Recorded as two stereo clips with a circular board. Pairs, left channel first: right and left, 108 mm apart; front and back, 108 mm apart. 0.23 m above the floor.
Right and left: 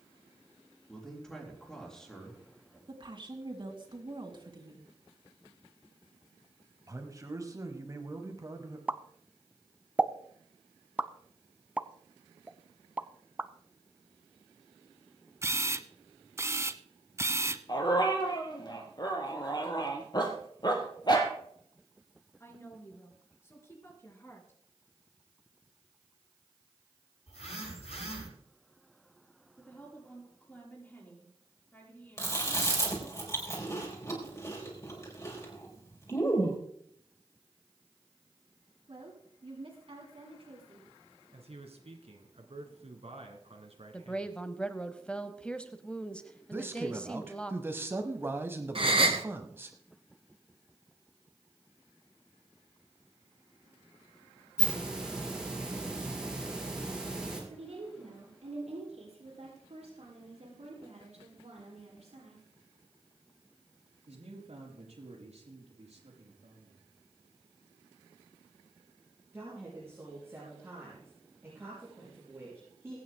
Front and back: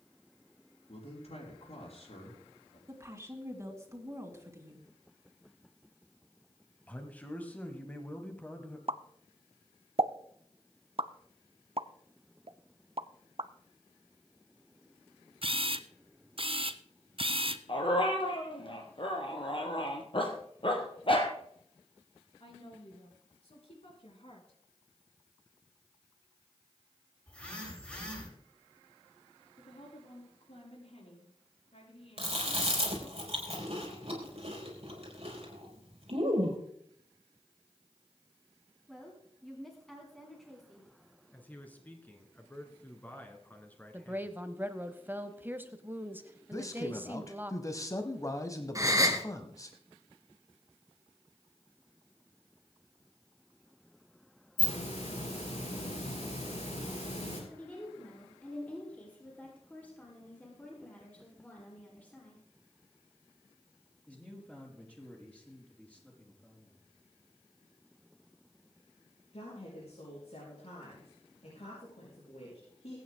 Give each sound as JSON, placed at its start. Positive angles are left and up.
{"t": 0.9, "sound": "a man speaking", "azimuth_deg": -5, "distance_m": 4.0}
{"t": 2.9, "sound": "a woman speaking", "azimuth_deg": 120, "distance_m": 2.5}
{"t": 6.9, "sound": "a man speaking", "azimuth_deg": 65, "distance_m": 1.3}
{"t": 8.9, "sound": "a pop", "azimuth_deg": 165, "distance_m": 0.6}
{"t": 15.4, "sound": "a camera shutter", "azimuth_deg": 155, "distance_m": 0.7}
{"t": 17.7, "sound": "a dog barking", "azimuth_deg": -40, "distance_m": 2.0}
{"t": 22.4, "sound": "a woman speaking", "azimuth_deg": -25, "distance_m": 4.0}
{"t": 27.3, "sound": "a phone buzzing", "azimuth_deg": -80, "distance_m": 8.5}
{"t": 29.6, "sound": "a woman speaking", "azimuth_deg": -15, "distance_m": 6.0}
{"t": 32.2, "sound": "chewing", "azimuth_deg": -150, "distance_m": 5.0}
{"t": 38.9, "sound": "a woman speaking", "azimuth_deg": 90, "distance_m": 2.5}
{"t": 41.3, "sound": "a man speaking", "azimuth_deg": 75, "distance_m": 2.5}
{"t": 43.9, "sound": "a woman speaking", "azimuth_deg": -150, "distance_m": 0.9}
{"t": 46.5, "sound": "a man speaking", "azimuth_deg": 35, "distance_m": 1.1}
{"t": 48.8, "sound": "a gasp", "azimuth_deg": 120, "distance_m": 1.3}
{"t": 54.6, "sound": "a hiss", "azimuth_deg": 5, "distance_m": 4.0}
{"t": 57.5, "sound": "a woman speaking", "azimuth_deg": 75, "distance_m": 5.5}
{"t": 64.1, "sound": "a man speaking", "azimuth_deg": 80, "distance_m": 4.5}
{"t": 69.3, "sound": "a woman speaking", "azimuth_deg": 20, "distance_m": 5.5}